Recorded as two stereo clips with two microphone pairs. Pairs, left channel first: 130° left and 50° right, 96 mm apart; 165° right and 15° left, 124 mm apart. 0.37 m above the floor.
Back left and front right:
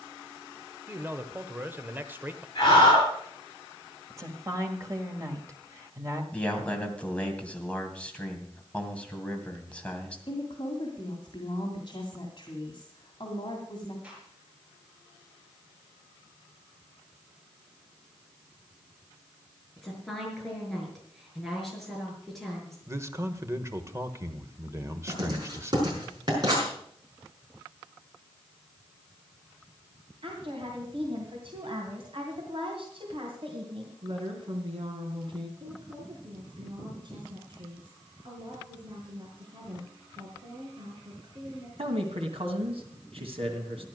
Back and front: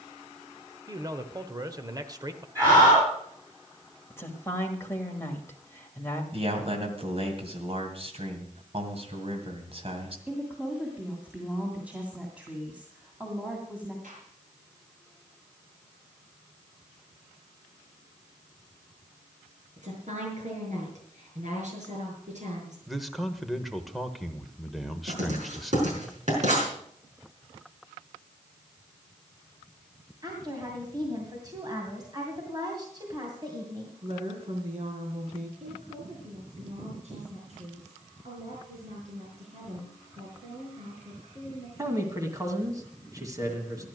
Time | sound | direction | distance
0.9 | a man speaking | 5° right | 0.9 m
2.5 | a scream | 80° left | 6.5 m
4.1 | a woman speaking | 95° right | 1.6 m
6.3 | a man speaking | 50° left | 2.5 m
10.3 | a woman speaking | 95° left | 2.5 m
14.0 | a gunshot | 25° left | 5 m
19.8 | a woman speaking | 40° left | 6 m
22.9 | a man speaking | 70° right | 1.2 m
25.1 | writing | 5° right | 5 m
30.2 | a woman speaking | 40° right | 2.5 m
34.0 | a woman speaking | 20° right | 3.5 m
35.6 | a woman speaking | 15° right | 4 m
41.8 | a man speaking | 45° right | 2.5 m